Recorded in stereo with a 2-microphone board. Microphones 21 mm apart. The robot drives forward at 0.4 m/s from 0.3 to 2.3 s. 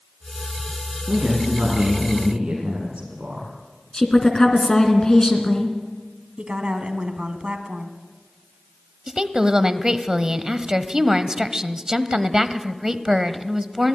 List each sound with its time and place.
1.1 s a man speaking: 80° right, 8 m; by 3.5 s 75° right (ahead or behind), 8 m
3.9 s a woman speaking: 30° left (ahead or behind), 2.5 m
6.4 s a woman speaking: 50° right (ahead or behind), 2.5 m
9.1 s a woman speaking: 30° right (ahead or behind), 1.1 m